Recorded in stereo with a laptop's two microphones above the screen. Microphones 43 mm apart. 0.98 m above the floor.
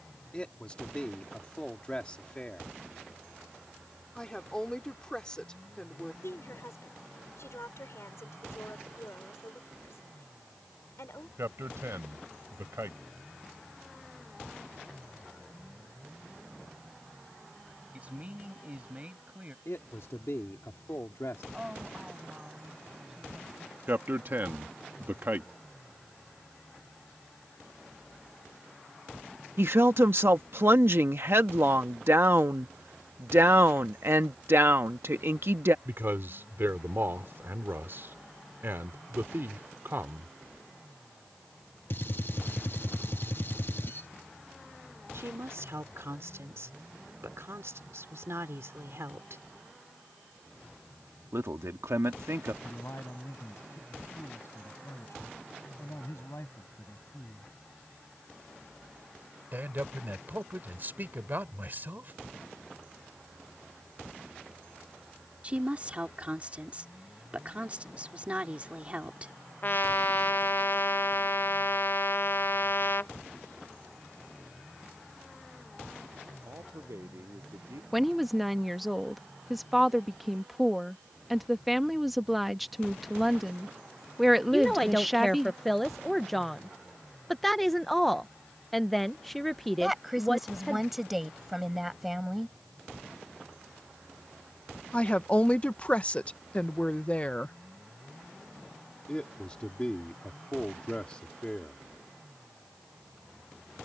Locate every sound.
0.3 s a man speaking: 25° left (ahead or behind)
4.2 s a woman speaking: 20° left (ahead or behind)
6.2 s a woman speaking: 75° left (ahead or behind)
11.4 s a man speaking: 75° right (ahead or behind)
17.9 s a man speaking: 30° right (ahead or behind)
19.6 s a man speaking: 80° left
21.5 s a woman speaking: 10° right (ahead or behind)
23.9 s a man speaking: 45° right (ahead or behind)
29.6 s a woman speaking: 60° right (ahead or behind)
35.9 s a man speaking: 55° right (ahead or behind)
41.9 s a gunshot: 50° left (ahead or behind)
45.1 s a woman speaking: 70° right (ahead or behind)
51.3 s a man speaking: 75° right (ahead or behind)
52.6 s a man speaking: 80° left
59.5 s a man speaking: 45° right (ahead or behind)
65.4 s a woman speaking: 30° right (ahead or behind)
69.6 s a trumpet: 45° left (ahead or behind)
76.5 s a man speaking: 70° right (ahead or behind)
77.9 s a woman speaking: centre (ahead or behind)
84.5 s a woman speaking: 5° left (ahead or behind)
89.8 s a woman speaking: 5° right (ahead or behind)
94.9 s a woman speaking: 30° left (ahead or behind)
99.1 s a man speaking: 25° left (ahead or behind)